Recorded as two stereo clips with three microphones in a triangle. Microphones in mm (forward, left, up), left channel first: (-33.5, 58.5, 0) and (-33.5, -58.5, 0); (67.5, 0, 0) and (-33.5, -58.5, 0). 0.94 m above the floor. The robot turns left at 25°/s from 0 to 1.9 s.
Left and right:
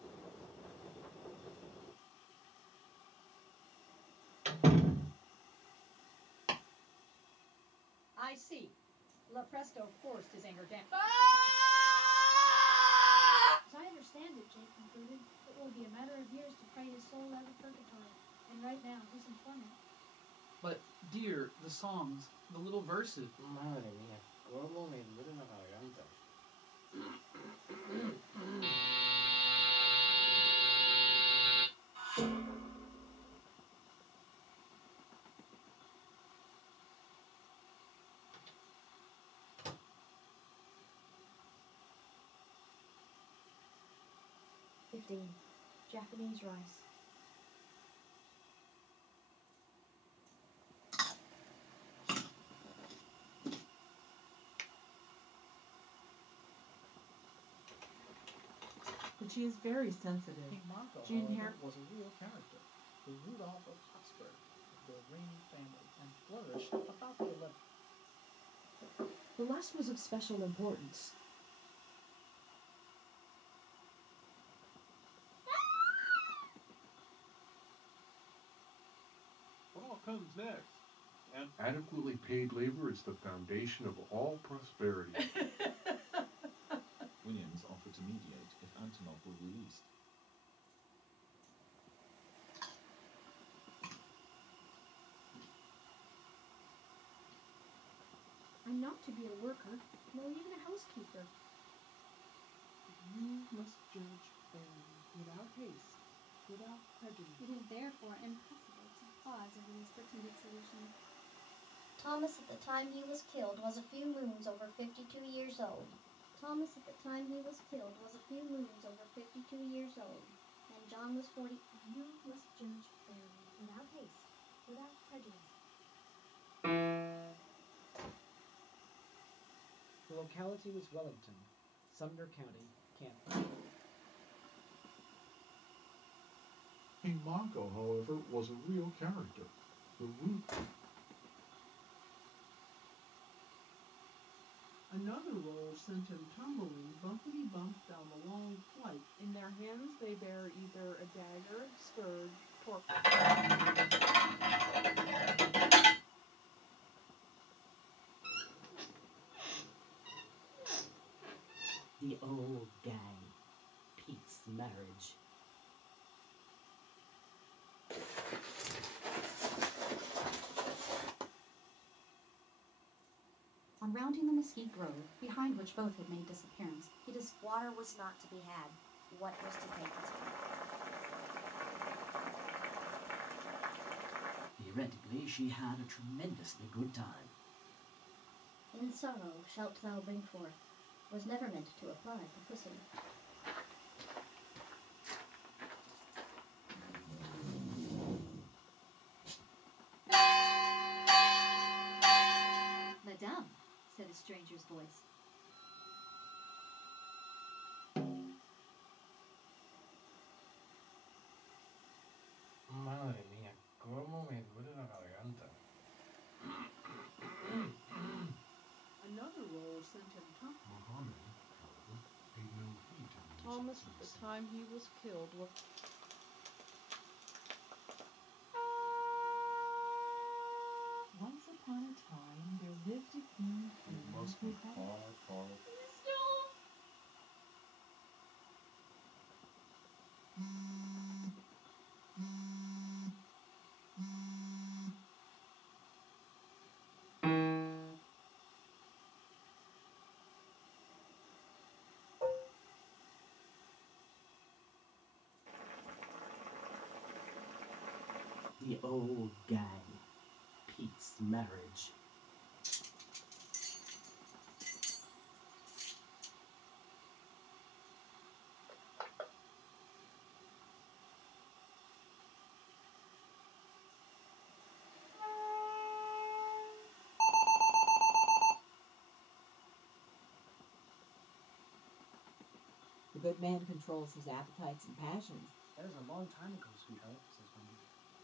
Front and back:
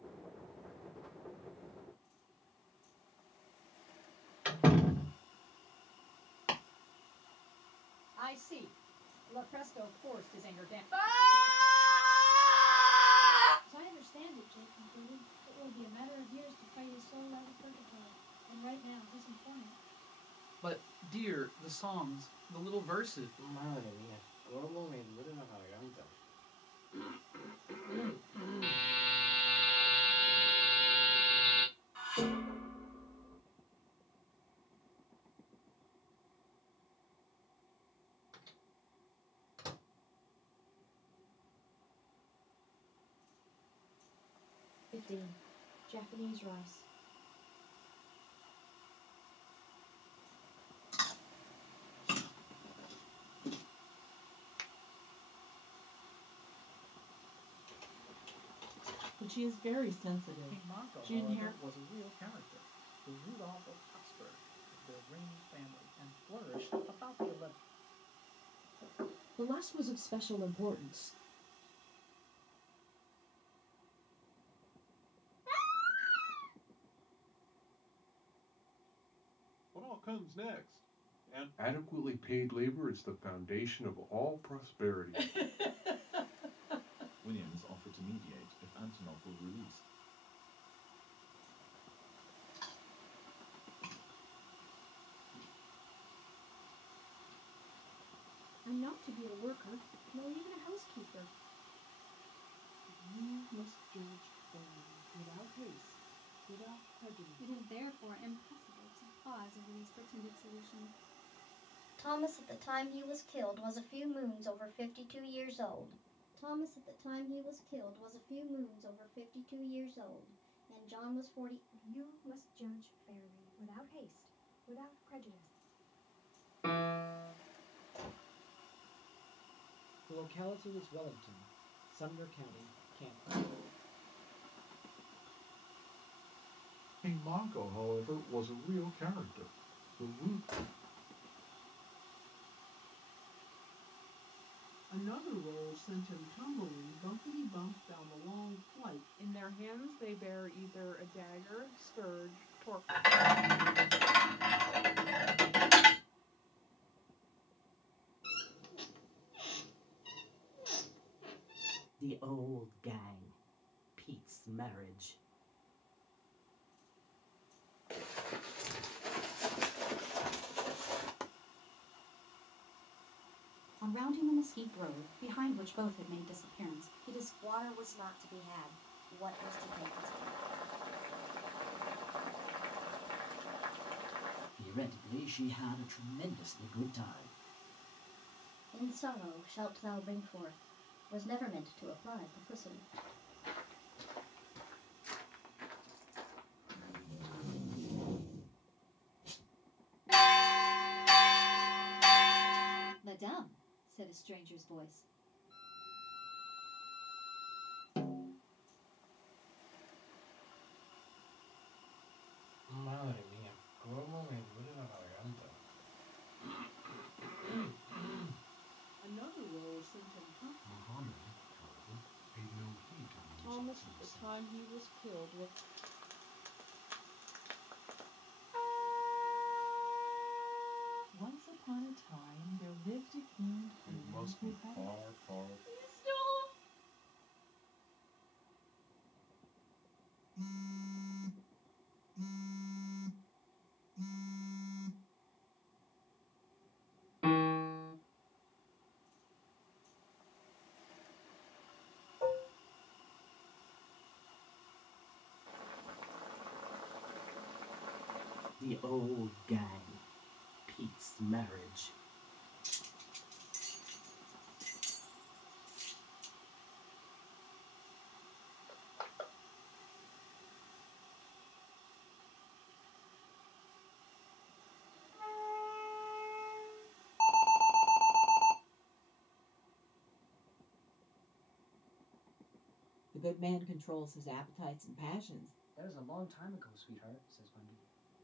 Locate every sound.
4.5 s a door slam: 70° right, 0.9 m
6.5 s chopping: 45° right, 1.4 m
8.2 s a woman speaking: 175° right, 1.4 m
10.9 s a shout: 75° right, 1.1 m
13.7 s a woman speaking: 165° right, 1.3 m
20.6 s a man speaking: 55° right, 0.8 m
23.4 s a cough: 40° right, 1.2 m
28.6 s a buzzer: 55° right, 1.4 m
31.9 s dishes clattering: 65° right, 1.3 m
38.3 s a microwave: 90° right, 1.0 m
44.9 s a woman speaking: 15° right, 1.3 m
50.9 s chewing: straight ahead, 1.1 m
54.6 s a finger snap: 85° left, 0.5 m
57.7 s crumpling: 5° right, 1.5 m
59.2 s a woman speaking: 155° right, 0.7 m
60.5 s a man speaking: 135° left, 0.8 m
66.5 s knocking: 150° left, 1.3 m
69.4 s a woman speaking: 125° right, 0.6 m
75.5 s a baby crying: 45° right, 1.0 m
79.7 s a man speaking: 170° left, 1.2 m
81.6 s a man speaking: 35° right, 0.9 m
85.1 s a giggle: 10° right, 1.6 m
87.2 s a man speaking: 90° right, 0.7 m
92.5 s chewing: 25° right, 1.6 m
98.7 s a woman speaking: 145° right, 0.7 m
102.9 s a woman speaking: 170° left, 0.7 m
107.4 s a woman speaking: 130° right, 1.2 m
112.0 s a woman speaking: 50° right, 1.7 m
116.4 s a woman speaking: 160° right, 1.0 m
121.7 s a woman speaking: 55° right, 1.6 m
126.6 s a piano: 30° right, 1.4 m
127.9 s a gunshot: 5° left, 1.1 m
130.1 s a man speaking: 30° left, 0.5 m
133.3 s a microwave: 115° right, 0.6 m
137.0 s a man speaking: 80° right, 1.0 m
140.5 s a gunshot: 155° left, 0.9 m
144.9 s a woman speaking: 25° right, 1.5 m
149.2 s a woman speaking: 105° left, 0.6 m
152.9 s a rattle: 120° left, 0.7 m
158.2 s a squeak: 15° right, 0.6 m
162.0 s a man speaking: 80° right, 1.0 m
167.9 s running footsteps: 100° left, 1.0 m; by 171.1 s 65° right, 1.6 m
171.2 s chopping: 55° right, 0.6 m
173.8 s a woman speaking: 140° right, 1.2 m
177.4 s a woman speaking: straight behind, 0.9 m
179.3 s boiling: 145° right, 0.7 m
184.6 s a man speaking: 5° right, 1.7 m
188.7 s a woman speaking: 50° right, 1.1 m
192.9 s footsteps: 5° right, 1.7 m; by 197.8 s 170° right, 1.5 m
196.8 s tape being pulled: 130° right, 1.1 m
200.1 s a bell: 55° right, 1.6 m
203.0 s a woman speaking: 10° left, 1.3 m
205.5 s a violin: 170° left, 1.0 m
208.0 s a snare drum: 5° left, 1.1 m
212.7 s a cough: 160° right, 1.7 m
219.0 s a woman speaking: 150° right, 0.9 m
220.6 s a man speaking: 50° right, 1.9 m
223.4 s a woman speaking: 170° right, 0.5 m
225.6 s frying: 75° right, 0.5 m
228.5 s a trumpet: 55° right, 1.6 m
231.1 s a woman speaking: 85° right, 1.2 m
233.8 s a man speaking: 50° right, 1.7 m
235.7 s crying: 50° right, 1.6 m
240.4 s a phone buzzing: 140° right, 0.7 m
247.2 s a piano: 170° right, 1.2 m
252.2 s dishes clattering: 125° right, 1.0 m
255.5 s boiling: 100° right, 0.6 m
258.6 s a man speaking: 140° left, 1.3 m
262.6 s keys jangling: 155° right, 1.1 m
268.7 s crushing: 25° right, 1.5 m
275.1 s a flute: 85° right, 0.8 m
277.2 s an alarm: 70° left, 0.6 m
283.1 s a woman speaking: 50° left, 0.7 m
285.8 s a man speaking: 25° right, 1.5 m